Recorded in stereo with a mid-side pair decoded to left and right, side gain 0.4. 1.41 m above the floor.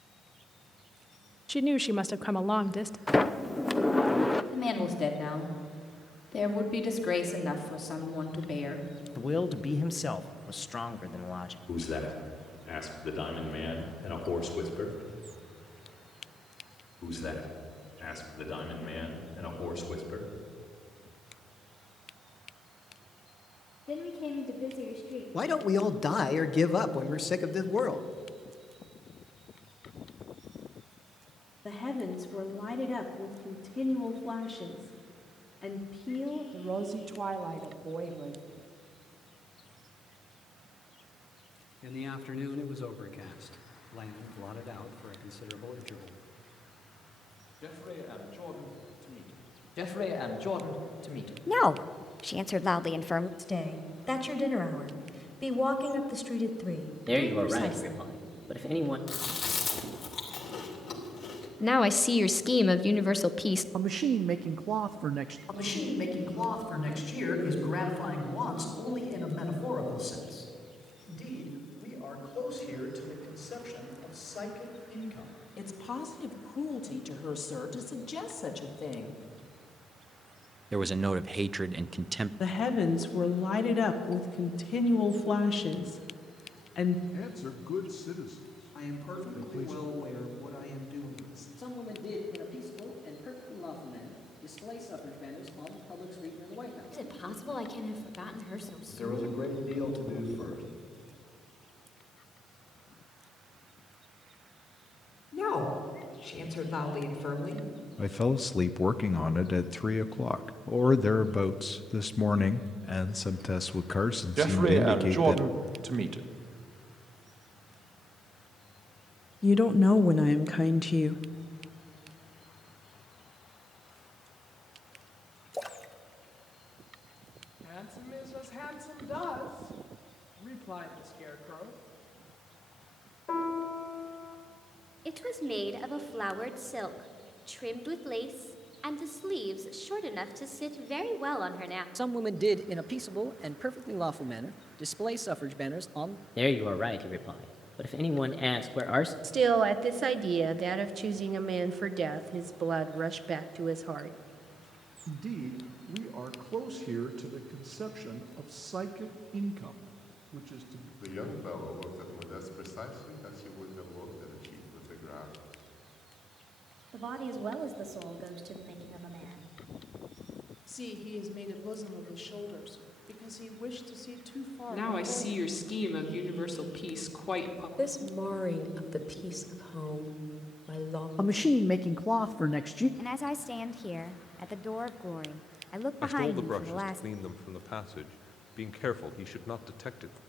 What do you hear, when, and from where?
1.5 s a woman speaking: 5° left, 0.6 m
3.1 s a sliding door: 15° left, 0.7 m
4.5 s a woman speaking: 55° left, 2.5 m
9.2 s a man speaking: 35° left, 1.1 m
11.7 s a man speaking: 65° left, 3.5 m
17.0 s a man speaking: 65° left, 3.5 m
23.9 s a woman speaking: 55° left, 2.5 m
25.3 s a man speaking: 45° left, 1.1 m
31.6 s a woman speaking: 30° left, 1.7 m
36.5 s a woman speaking: 45° right, 1.3 m
41.8 s a man speaking: 60° left, 1.3 m
47.6 s a man speaking: 55° left, 2.5 m
49.8 s a man speaking: 65° left, 2 m
51.5 s a woman speaking: 25° left, 0.7 m
53.4 s a woman speaking: 20° left, 1.9 m
57.1 s a man speaking: 5° left, 1.3 m
59.1 s chewing: 60° left, 2.5 m
61.6 s a woman speaking: 20° left, 0.9 m
63.7 s a man speaking: 65° right, 0.5 m
65.5 s a man speaking: 55° left, 4 m
71.0 s a man speaking: 60° left, 4 m
75.6 s a woman speaking: 55° left, 2 m
80.7 s a man speaking: 25° right, 0.5 m
82.4 s a woman speaking: 60° left, 1.5 m
87.1 s a man speaking: 65° left, 1.0 m
88.7 s a woman speaking: 65° left, 3.5 m
91.6 s a man speaking: 45° left, 2 m
96.9 s a woman speaking: 35° left, 2 m
98.9 s a man speaking: 55° left, 3.5 m
105.3 s a woman speaking: 55° left, 4 m
108.0 s a man speaking: 30° left, 0.6 m
114.4 s a man speaking: 55° right, 1.2 m
119.4 s a woman speaking: 30° left, 0.9 m
125.5 s a splash: 5° left, 1.0 m
127.6 s a woman speaking: 60° left, 1.7 m
133.3 s a piano: 55° left, 3.5 m
135.1 s a woman speaking: 10° right, 1.4 m
141.9 s a man speaking: 20° right, 0.5 m
146.4 s a man speaking: 25° left, 0.7 m
149.2 s a woman speaking: 55° right, 0.9 m
155.1 s a man speaking: 50° right, 1.1 m
161.0 s a man speaking: 50° left, 3 m
166.9 s a woman speaking: 65° right, 1.7 m
170.7 s a woman speaking: 35° left, 1.9 m
174.7 s a woman speaking: 40° left, 2 m
177.8 s a woman speaking: 15° left, 1.7 m
181.2 s a man speaking: 15° left, 0.6 m
183.0 s a woman speaking: 20° left, 0.7 m
186.0 s a man speaking: 55° left, 0.7 m